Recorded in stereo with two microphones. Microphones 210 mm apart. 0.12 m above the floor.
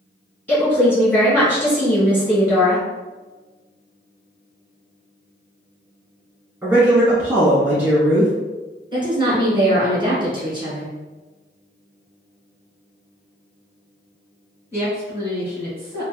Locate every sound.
0.5 s a woman speaking: 10° left (ahead or behind), 1.8 m
6.6 s a man speaking: 10° right (ahead or behind), 1.6 m
8.9 s a woman speaking: 20° right (ahead or behind), 1.2 m
14.7 s a woman speaking: 10° right (ahead or behind), 1.7 m